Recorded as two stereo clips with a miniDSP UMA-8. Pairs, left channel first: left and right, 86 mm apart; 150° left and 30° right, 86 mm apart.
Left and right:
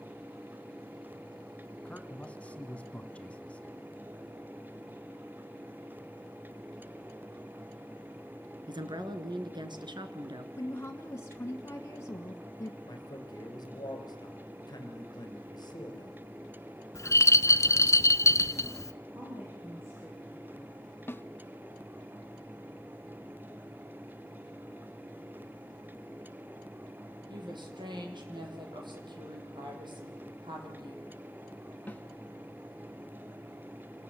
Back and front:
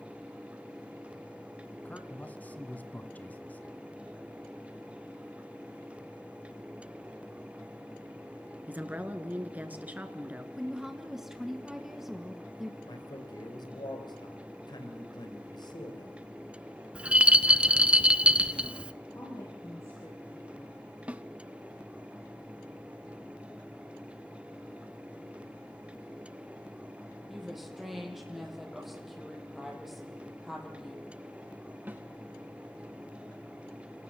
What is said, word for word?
Kurt must see this book, Jesus. His umbrella leaned against a shop window. When Muhammad was twenty-five years old, he... I felt it was walls now. Time to reclaim it was sealed. You've a strange method of securing privacy, haven't you?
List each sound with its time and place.
1.9 s a man speaking: 130° left, 1.4 m
8.7 s a woman speaking: 95° right, 1.9 m
10.6 s a woman speaking: 55° left, 1.6 m
12.8 s a man speaking: 130° left, 3.5 m
16.9 s a rattle: 45° left, 0.8 m
19.1 s a woman speaking: 155° right, 5 m
21.1 s a snare drum: 40° left, 0.6 m
27.3 s a woman speaking: 115° right, 5.5 m
31.9 s a snare drum: 30° left, 1.5 m